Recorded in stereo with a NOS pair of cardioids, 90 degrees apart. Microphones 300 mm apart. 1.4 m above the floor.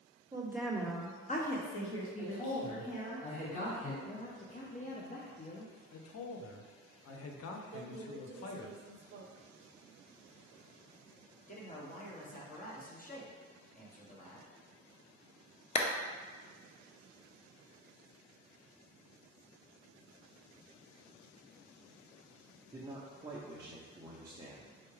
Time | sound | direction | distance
0.3 | a woman speaking | 15° right | 1.0 m
2.2 | a man speaking | 25° left | 1.4 m
4.0 | a woman speaking | 25° left | 0.7 m
5.9 | a man speaking | 55° left | 0.7 m
7.7 | a woman speaking | 40° right | 0.9 m
11.5 | a man speaking | 30° left | 1.2 m
15.8 | a clap | 25° left | 0.6 m
22.7 | a man speaking | 15° right | 0.7 m